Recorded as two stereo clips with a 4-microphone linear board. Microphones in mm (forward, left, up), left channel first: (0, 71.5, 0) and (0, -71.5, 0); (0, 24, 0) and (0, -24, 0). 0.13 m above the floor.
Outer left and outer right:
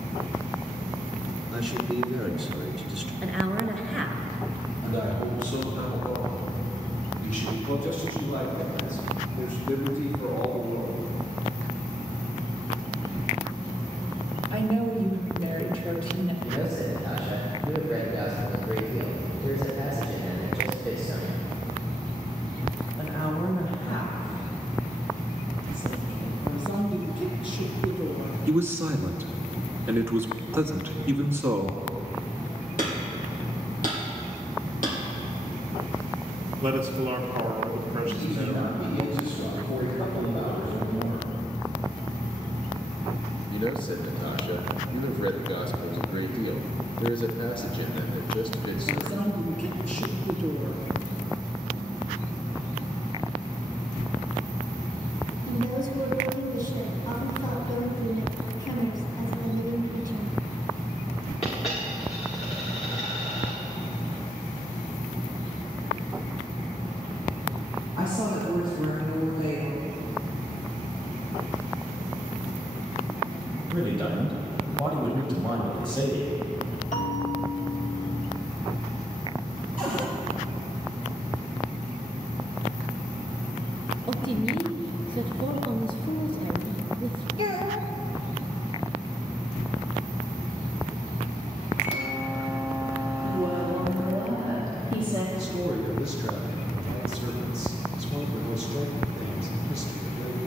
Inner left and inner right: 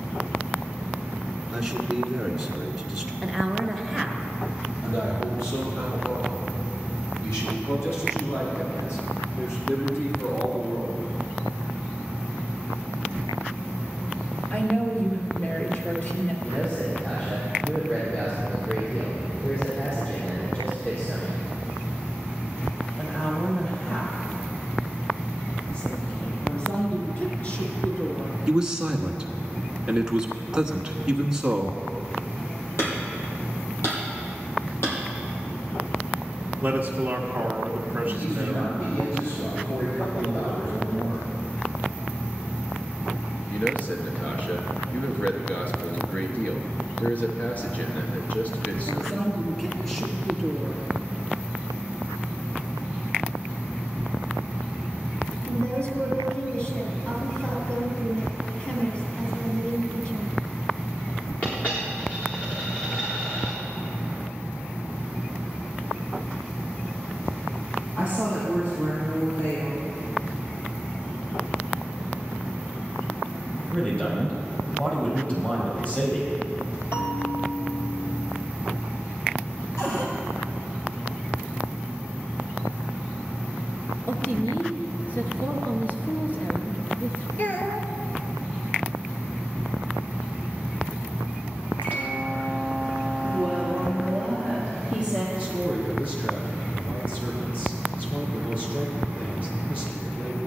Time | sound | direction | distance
1.5 | a man speaking | centre (ahead or behind) | 1.3 m
3.2 | a woman speaking | 5° left (ahead or behind) | 1.5 m
4.8 | a man speaking | 60° left (ahead or behind) | 4.5 m
7.7 | a man speaking | 60° left (ahead or behind) | 5 m
14.5 | a woman speaking | 40° left (ahead or behind) | 2.5 m
16.4 | a man speaking | 40° left (ahead or behind) | 4.5 m
23.0 | a woman speaking | 40° left (ahead or behind) | 3 m
26.4 | a woman speaking | 35° left (ahead or behind) | 3.5 m
28.5 | a man speaking | 15° right (ahead or behind) | 1.1 m
32.8 | hammering | 70° left (ahead or behind) | 4 m
36.6 | a man speaking | 30° right (ahead or behind) | 1.2 m
38.0 | a man speaking | 75° left (ahead or behind) | 5.5 m
43.5 | a man speaking | 35° left (ahead or behind) | 1.7 m
48.9 | a woman speaking | 10° left (ahead or behind) | 2.5 m
55.5 | a woman speaking | 30° left (ahead or behind) | 2.5 m
61.4 | a dropped coin | 45° left (ahead or behind) | 4 m
68.0 | a woman speaking | 75° left (ahead or behind) | 4.5 m
73.7 | a man speaking | 30° left (ahead or behind) | 4.5 m
76.9 | a bell | 65° left (ahead or behind) | 2.5 m
79.8 | a cupboard door | 70° left (ahead or behind) | 4.5 m
84.1 | a woman speaking | 40° left (ahead or behind) | 1.5 m
87.4 | a child speaking | 40° left (ahead or behind) | 1.4 m
91.8 | a microwave | 40° left (ahead or behind) | 2.5 m
93.2 | a woman speaking | 35° left (ahead or behind) | 2.5 m
95.3 | a man speaking | 45° left (ahead or behind) | 4 m